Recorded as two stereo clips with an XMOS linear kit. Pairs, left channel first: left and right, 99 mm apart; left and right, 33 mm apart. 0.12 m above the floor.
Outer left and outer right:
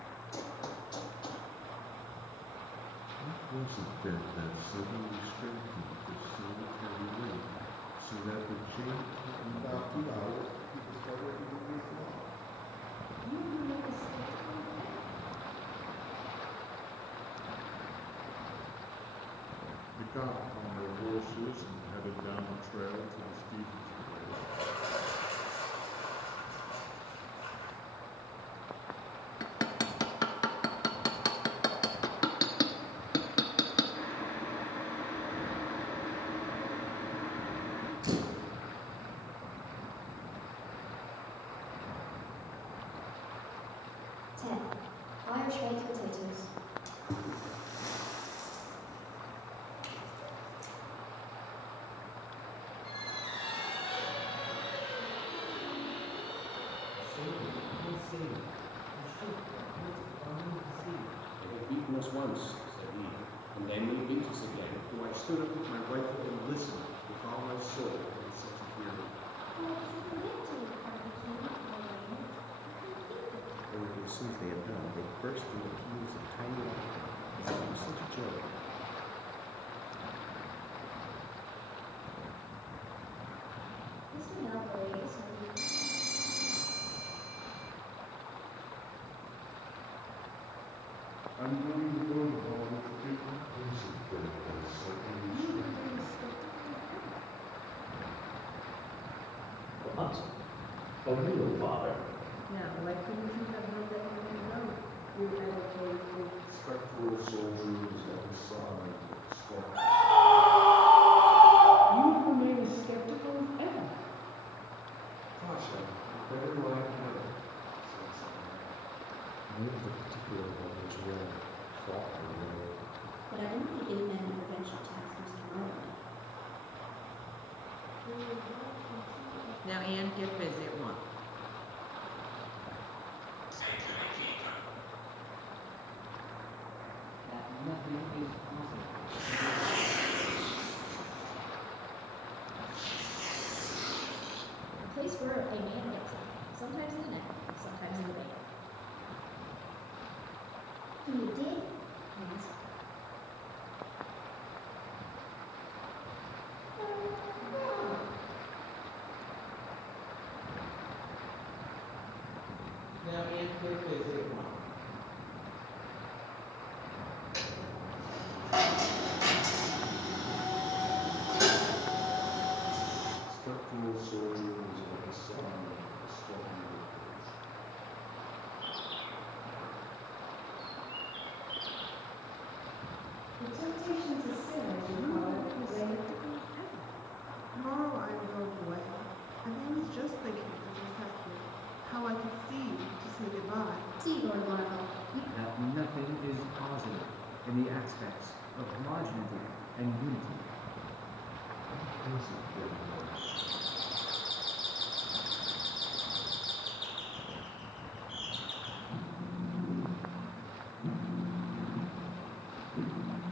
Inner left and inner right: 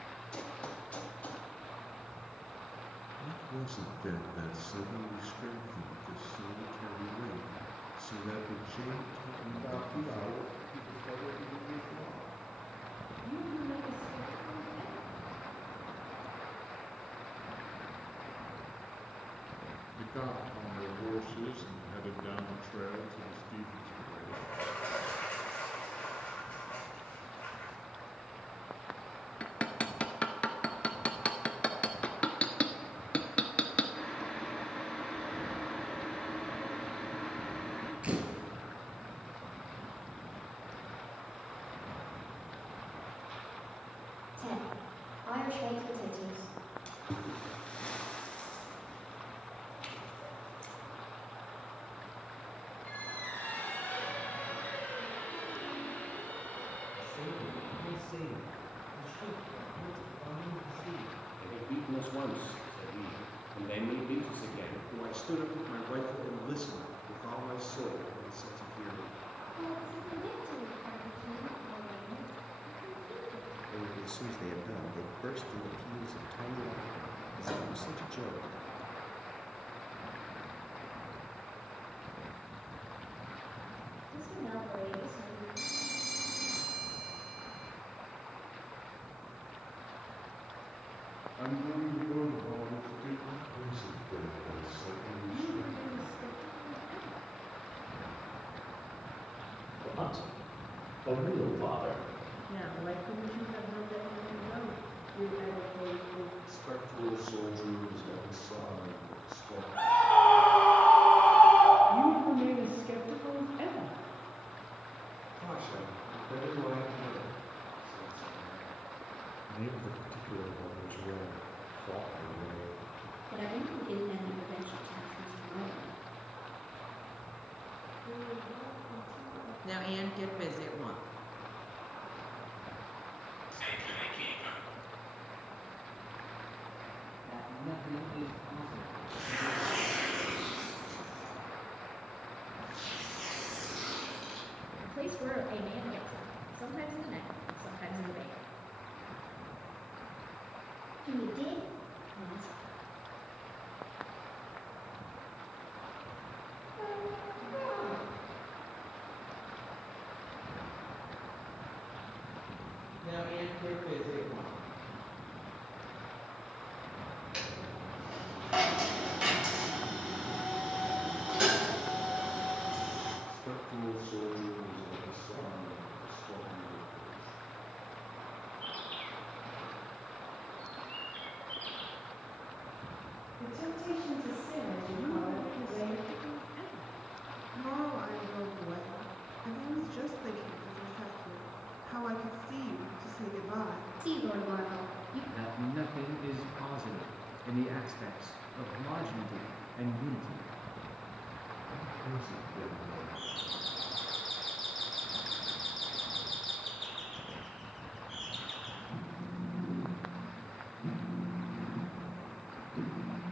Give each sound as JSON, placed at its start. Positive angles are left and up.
{"t": 0.3, "sound": "running footsteps", "side_deg": 30, "distance_m": 2.0}
{"t": 3.2, "sound": "a man speaking", "side_deg": 20, "distance_m": 1.6}
{"t": 9.4, "sound": "a man speaking", "side_deg": 45, "distance_m": 2.0}
{"t": 13.2, "sound": "a woman speaking", "side_deg": -35, "distance_m": 3.5}
{"t": 20.0, "sound": "a man speaking", "side_deg": 30, "distance_m": 1.4}
{"t": 24.3, "sound": "crushing", "side_deg": 65, "distance_m": 4.0}
{"t": 29.4, "sound": "hammering", "side_deg": 40, "distance_m": 0.7}
{"t": 33.9, "sound": "boiling", "side_deg": 25, "distance_m": 2.0}
{"t": 38.0, "sound": "a camera shutter", "side_deg": -45, "distance_m": 1.2}
{"t": 44.4, "sound": "a woman speaking", "side_deg": -65, "distance_m": 5.5}
{"t": 46.9, "sound": "a splash", "side_deg": 35, "distance_m": 1.9}
{"t": 52.8, "sound": "a squeak", "side_deg": 70, "distance_m": 1.6}
{"t": 57.0, "sound": "a man speaking", "side_deg": 20, "distance_m": 3.5}
{"t": 61.4, "sound": "a man speaking", "side_deg": 60, "distance_m": 2.5}
{"t": 64.9, "sound": "a man speaking", "side_deg": 20, "distance_m": 1.8}
{"t": 69.6, "sound": "a woman speaking", "side_deg": -50, "distance_m": 4.5}
{"t": 73.7, "sound": "a man speaking", "side_deg": 20, "distance_m": 1.4}
{"t": 77.5, "sound": "a microwave", "side_deg": 5, "distance_m": 5.5}
{"t": 84.1, "sound": "a woman speaking", "side_deg": -45, "distance_m": 3.5}
{"t": 85.6, "sound": "a phone ringing", "side_deg": -5, "distance_m": 1.3}
{"t": 91.4, "sound": "a man speaking", "side_deg": 10, "distance_m": 2.0}
{"t": 93.2, "sound": "a man speaking", "side_deg": -20, "distance_m": 4.0}
{"t": 95.3, "sound": "a woman speaking", "side_deg": -35, "distance_m": 1.5}
{"t": 99.8, "sound": "a man speaking", "side_deg": -10, "distance_m": 6.0}
{"t": 102.5, "sound": "a woman speaking", "side_deg": 25, "distance_m": 1.6}
{"t": 106.5, "sound": "a man speaking", "side_deg": -20, "distance_m": 6.0}
{"t": 109.8, "sound": "a scream", "side_deg": 65, "distance_m": 3.5}
{"t": 111.9, "sound": "a woman speaking", "side_deg": -60, "distance_m": 2.5}
{"t": 115.4, "sound": "a man speaking", "side_deg": -55, "distance_m": 5.5}
{"t": 119.5, "sound": "a man speaking", "side_deg": 50, "distance_m": 1.7}
{"t": 123.3, "sound": "a woman speaking", "side_deg": -55, "distance_m": 3.0}
{"t": 128.1, "sound": "a woman speaking", "side_deg": -10, "distance_m": 1.6}
{"t": 129.6, "sound": "a woman speaking", "side_deg": 10, "distance_m": 1.3}
{"t": 133.5, "sound": "whispering", "side_deg": 40, "distance_m": 2.5}
{"t": 137.2, "sound": "a man speaking", "side_deg": -40, "distance_m": 4.0}
{"t": 139.1, "sound": "tearing paper", "side_deg": -10, "distance_m": 6.0}
{"t": 144.8, "sound": "a woman speaking", "side_deg": -45, "distance_m": 1.8}
{"t": 151.0, "sound": "a woman speaking", "side_deg": -35, "distance_m": 5.0}
{"t": 156.8, "sound": "a squeak", "side_deg": 45, "distance_m": 2.5}
{"t": 163.0, "sound": "a woman speaking", "side_deg": -50, "distance_m": 4.0}
{"t": 167.3, "sound": "a dropped coin", "side_deg": -35, "distance_m": 5.5}
{"t": 173.3, "sound": "a man speaking", "side_deg": 50, "distance_m": 2.5}
{"t": 178.6, "sound": "a bird", "side_deg": 55, "distance_m": 2.0}
{"t": 183.4, "sound": "a woman speaking", "side_deg": -5, "distance_m": 3.5}
{"t": 184.9, "sound": "a woman speaking", "side_deg": 30, "distance_m": 1.4}
{"t": 187.6, "sound": "a woman speaking", "side_deg": -5, "distance_m": 1.5}
{"t": 194.0, "sound": "a woman speaking", "side_deg": -40, "distance_m": 2.0}
{"t": 195.3, "sound": "a man speaking", "side_deg": -25, "distance_m": 1.1}
{"t": 201.7, "sound": "a man speaking", "side_deg": -50, "distance_m": 3.0}
{"t": 203.2, "sound": "a doorbell", "side_deg": -10, "distance_m": 2.5}
{"t": 208.9, "sound": "a phone buzzing", "side_deg": 45, "distance_m": 1.9}